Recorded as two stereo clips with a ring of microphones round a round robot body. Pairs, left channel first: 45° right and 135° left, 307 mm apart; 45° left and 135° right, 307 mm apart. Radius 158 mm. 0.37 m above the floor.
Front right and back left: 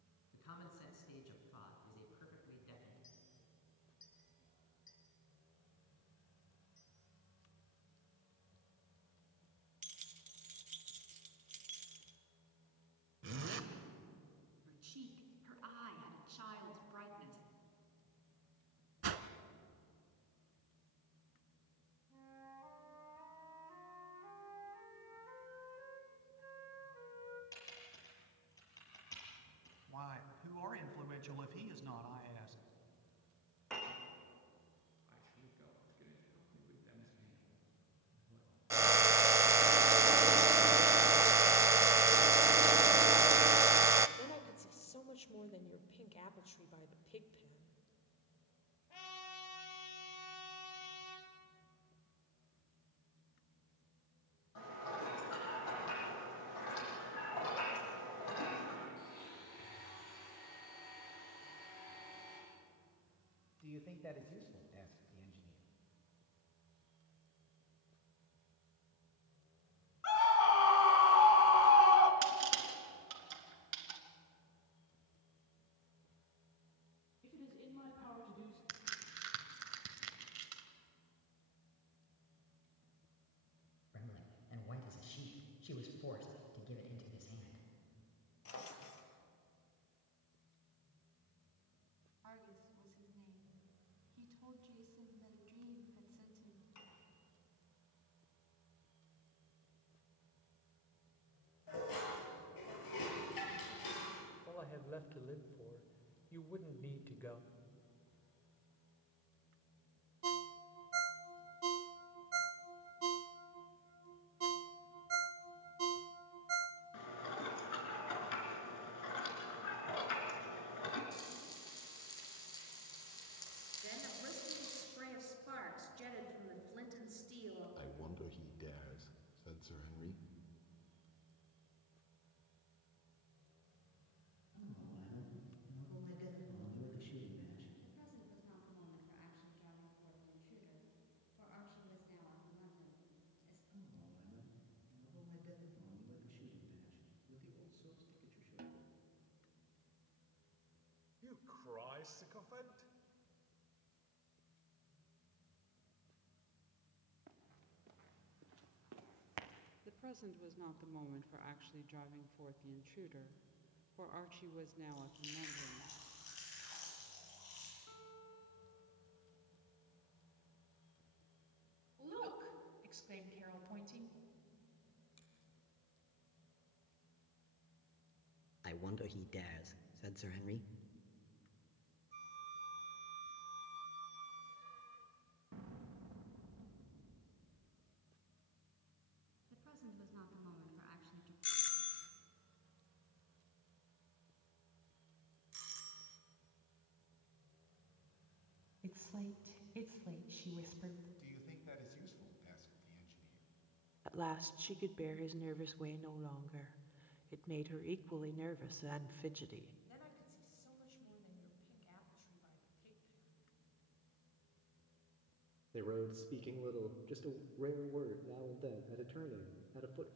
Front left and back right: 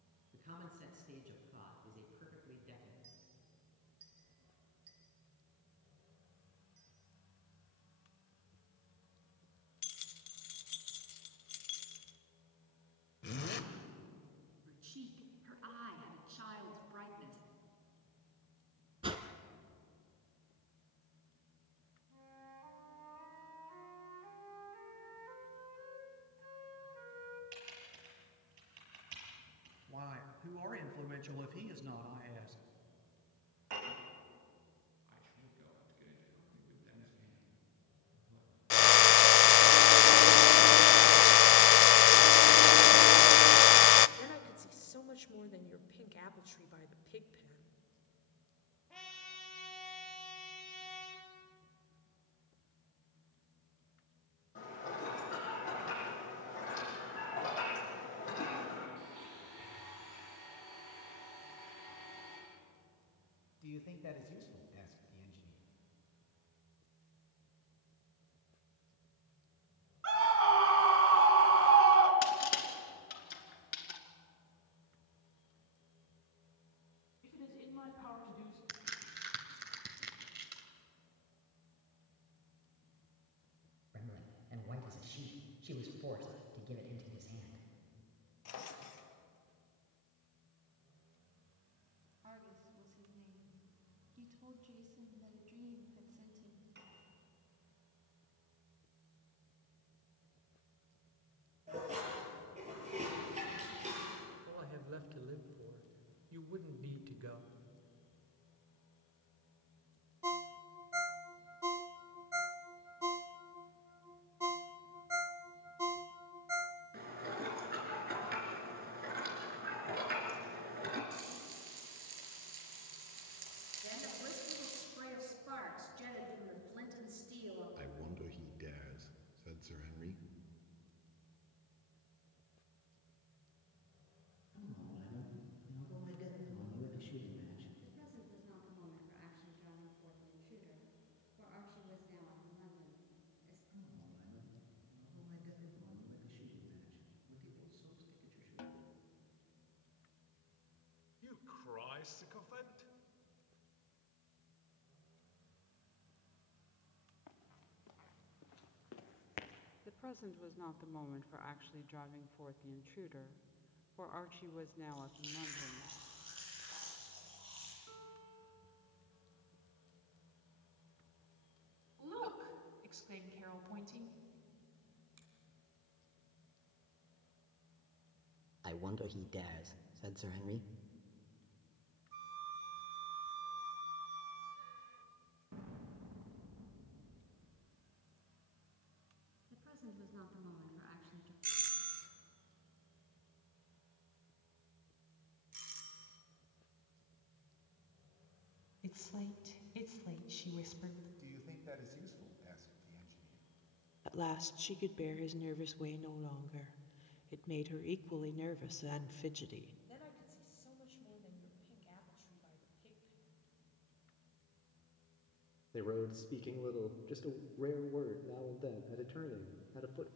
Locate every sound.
0.3 s a man speaking: 70° right, 4 m
3.0 s a clink: 110° right, 3.5 m
9.8 s keys jangling: 70° left, 1.4 m
13.2 s a zipper: 95° left, 2 m
14.7 s a woman speaking: 175° left, 4.5 m
19.0 s a whoosh: 150° left, 1.3 m
22.1 s a flute: 145° right, 3 m
27.5 s typing on a keyboard: 125° right, 6.5 m
29.9 s a man speaking: 165° left, 2.5 m
33.7 s a piano: 135° right, 9.5 m
35.1 s a man speaking: 145° right, 7 m
38.7 s a drill: 55° left, 0.6 m
44.2 s a woman speaking: 15° left, 1.4 m
48.9 s a trumpet: 45° right, 4 m
54.5 s dishes clattering: 20° right, 10 m
59.0 s a blender: 110° right, 9 m
63.6 s a man speaking: 40° left, 2 m
70.0 s a scream: 90° right, 3.5 m
72.2 s crushing: 105° left, 2.5 m
77.2 s a woman speaking: 25° left, 3.5 m
78.7 s a crack: 170° left, 2 m
83.9 s a man speaking: 85° right, 2.5 m
88.5 s a drawer: straight ahead, 2.5 m
92.2 s a woman speaking: 160° left, 3.5 m
96.8 s a piano: 80° right, 5 m
101.7 s dishes clattering: 65° right, 7 m
104.5 s a man speaking: 125° right, 2 m
110.2 s a ringtone: 145° left, 0.7 m
116.9 s dishes clattering: 75° right, 3.5 m
121.1 s frying: 125° right, 5.5 m
123.8 s a woman speaking: 170° right, 6.5 m
127.8 s a man speaking: 105° right, 1.6 m
134.5 s a man speaking: 20° right, 9 m
137.8 s a woman speaking: 75° right, 6.5 m
143.7 s a man speaking: 160° right, 8.5 m
148.6 s a snare drum: 75° left, 1.1 m
151.2 s a man speaking: 60° left, 1.4 m
157.3 s running footsteps: 70° left, 3.5 m; by 159.8 s 125° left, 1.3 m
159.8 s a woman speaking: 120° left, 0.9 m
164.9 s chewing: 60° right, 8 m
167.9 s a guitar: 90° right, 3 m
172.0 s a woman speaking: 165° right, 3 m
175.2 s a finger snap: 115° right, 3.5 m
178.6 s a man speaking: 70° right, 0.9 m
182.1 s a flute: 155° right, 1.8 m
185.5 s an explosion: straight behind, 4.5 m
189.5 s a woman speaking: 175° left, 3.5 m
191.4 s a doorbell: 80° right, 1.9 m
195.5 s a doorbell: 170° left, 2.5 m
198.8 s a woman speaking: 50° left, 2 m
201.2 s a man speaking: 55° right, 2.5 m
204.1 s a woman speaking: 60° left, 0.9 m
209.9 s a woman speaking: 25° right, 3 m
215.7 s a man speaking: 95° left, 1.4 m